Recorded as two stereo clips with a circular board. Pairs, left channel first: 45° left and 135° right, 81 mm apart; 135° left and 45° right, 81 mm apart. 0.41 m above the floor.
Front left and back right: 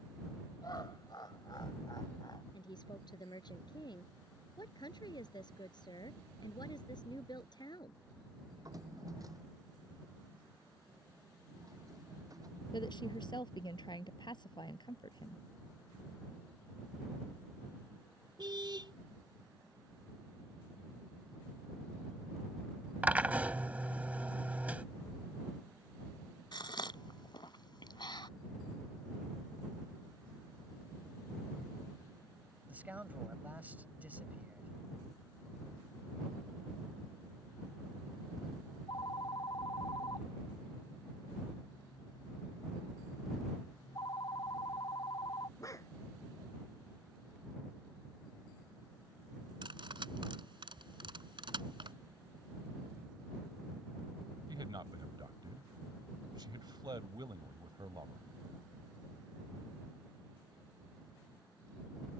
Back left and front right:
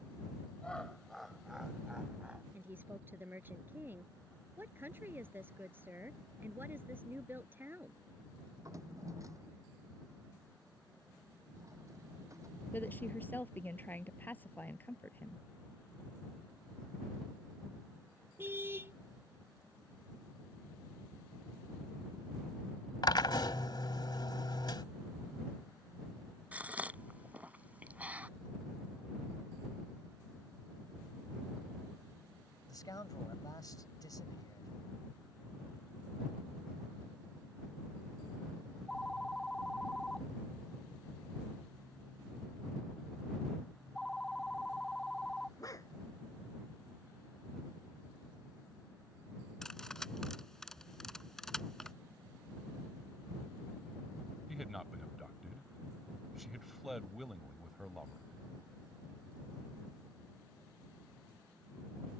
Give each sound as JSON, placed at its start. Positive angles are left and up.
{"t": 0.6, "sound": "laughter", "azimuth_deg": 60}
{"t": 2.5, "sound": "a woman speaking", "azimuth_deg": 20}
{"t": 8.5, "sound": "a drawer", "azimuth_deg": -90}
{"t": 12.7, "sound": "a woman speaking", "azimuth_deg": 70}
{"t": 18.4, "sound": "a car horn", "azimuth_deg": -105}
{"t": 23.0, "sound": "a drill", "azimuth_deg": 155}
{"t": 26.5, "sound": "a gasp", "azimuth_deg": 25}
{"t": 32.7, "sound": "a man speaking", "azimuth_deg": 160}
{"t": 38.7, "sound": "a phone ringing", "azimuth_deg": 55}
{"t": 45.6, "sound": "a dog barking", "azimuth_deg": 90}
{"t": 49.6, "sound": "cutlery clinking", "azimuth_deg": -140}
{"t": 54.5, "sound": "a man speaking", "azimuth_deg": -130}